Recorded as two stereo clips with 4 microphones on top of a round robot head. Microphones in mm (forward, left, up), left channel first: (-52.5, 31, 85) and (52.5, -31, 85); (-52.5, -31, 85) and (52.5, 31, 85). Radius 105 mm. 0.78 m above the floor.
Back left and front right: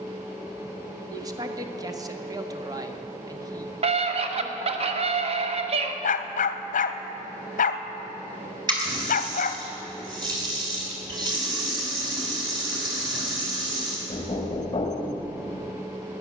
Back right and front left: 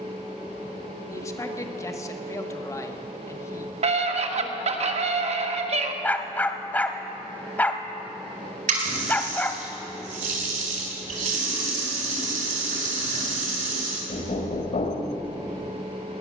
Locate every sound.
1.1 s a man speaking: 85° right, 1.4 m
3.8 s a scream: straight ahead, 1.6 m
6.0 s a dog barking: 135° left, 0.7 m
8.7 s a running tap: 25° left, 4 m
14.1 s knocking: 160° right, 1.6 m